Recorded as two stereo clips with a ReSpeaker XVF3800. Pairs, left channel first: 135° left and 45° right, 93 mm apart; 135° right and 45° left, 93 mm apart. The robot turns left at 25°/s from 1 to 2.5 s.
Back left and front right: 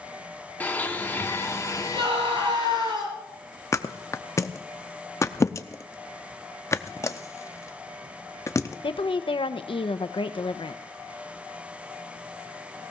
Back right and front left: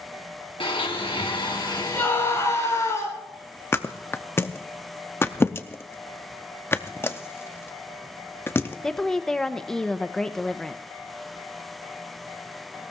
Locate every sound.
0.6 s a blender: 155° right, 1.8 m; by 2.9 s 170° left, 1.8 m
1.9 s a scream: 60° right, 9.5 m; by 3.1 s 75° right, 9.5 m
3.7 s a thud: 175° left, 0.7 m
8.8 s a woman speaking: 140° left, 0.7 m